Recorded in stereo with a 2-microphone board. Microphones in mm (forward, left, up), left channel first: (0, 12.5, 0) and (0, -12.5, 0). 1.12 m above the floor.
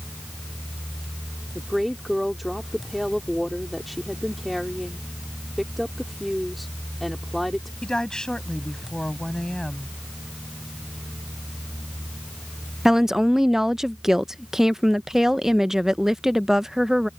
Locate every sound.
1.6 s a woman speaking: centre (ahead or behind)
7.8 s a woman speaking: 30° left (ahead or behind)
12.8 s a woman speaking: 15° right (ahead or behind)